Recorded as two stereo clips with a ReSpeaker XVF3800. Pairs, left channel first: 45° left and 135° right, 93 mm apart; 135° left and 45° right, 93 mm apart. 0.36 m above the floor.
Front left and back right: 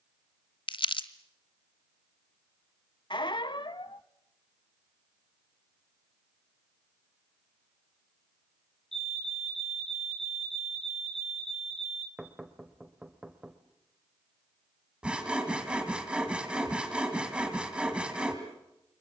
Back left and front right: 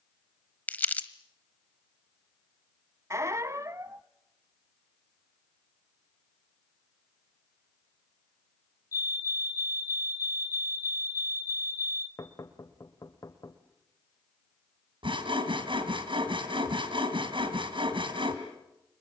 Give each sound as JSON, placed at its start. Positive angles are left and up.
{"t": 0.7, "sound": "crumpling", "azimuth_deg": 65, "distance_m": 0.8}
{"t": 3.1, "sound": "a squeak", "azimuth_deg": 10, "distance_m": 0.7}
{"t": 8.9, "sound": "a fire alarm", "azimuth_deg": 125, "distance_m": 2.5}
{"t": 12.2, "sound": "knocking", "azimuth_deg": 150, "distance_m": 1.5}
{"t": 15.0, "sound": "sawing", "azimuth_deg": -60, "distance_m": 2.5}